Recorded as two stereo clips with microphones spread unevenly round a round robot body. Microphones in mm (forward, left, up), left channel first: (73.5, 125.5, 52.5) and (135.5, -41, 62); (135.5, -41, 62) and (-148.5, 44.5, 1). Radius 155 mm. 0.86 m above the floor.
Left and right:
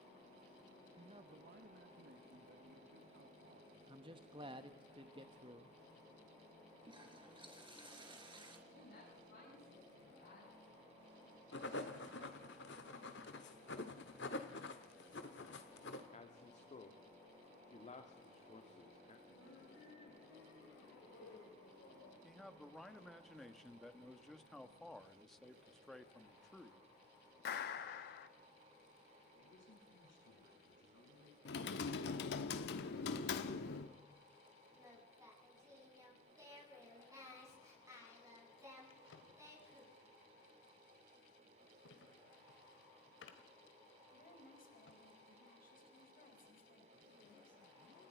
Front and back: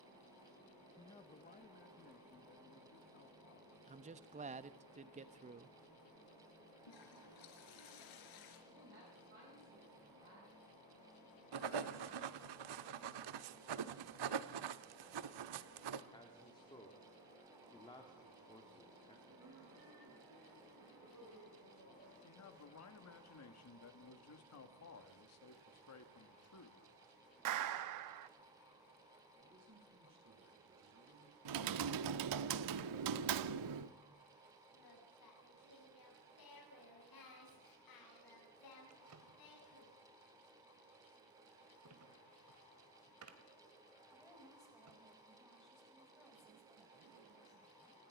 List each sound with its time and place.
1.0 s a man speaking: 105° right, 0.7 m; by 3.8 s 70° right, 2.5 m
3.9 s a man speaking: 135° right, 0.7 m
6.8 s a toilet flushing: 10° right, 4 m
8.7 s a woman speaking: 110° left, 7.5 m
11.5 s writing: 160° left, 1.0 m
16.1 s a man speaking: 60° left, 2.0 m
19.3 s laughter: 135° left, 5.5 m
22.2 s a man speaking: 25° left, 1.9 m
27.4 s a clap: 145° left, 0.9 m
29.3 s a man speaking: 115° left, 8 m
31.4 s typing on a keyboard: 150° left, 1.0 m
34.7 s singing: 5° left, 7.5 m
38.9 s a drawer: 125° left, 1.9 m
44.1 s a woman speaking: 75° left, 5 m